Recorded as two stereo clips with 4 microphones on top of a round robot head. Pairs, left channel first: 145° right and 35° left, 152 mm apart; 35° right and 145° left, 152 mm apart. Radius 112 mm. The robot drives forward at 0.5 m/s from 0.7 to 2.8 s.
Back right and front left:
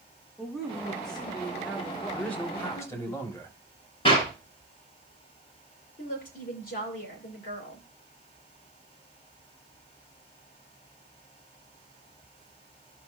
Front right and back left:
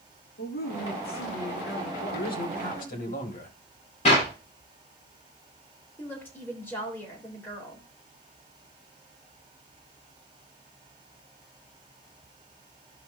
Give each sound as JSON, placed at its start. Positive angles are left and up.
{"t": 0.4, "sound": "a woman speaking", "azimuth_deg": -55, "distance_m": 2.0}
{"t": 2.1, "sound": "a man speaking", "azimuth_deg": -60, "distance_m": 1.7}
{"t": 4.0, "sound": "a clap", "azimuth_deg": -90, "distance_m": 3.0}
{"t": 6.0, "sound": "a woman speaking", "azimuth_deg": -115, "distance_m": 2.5}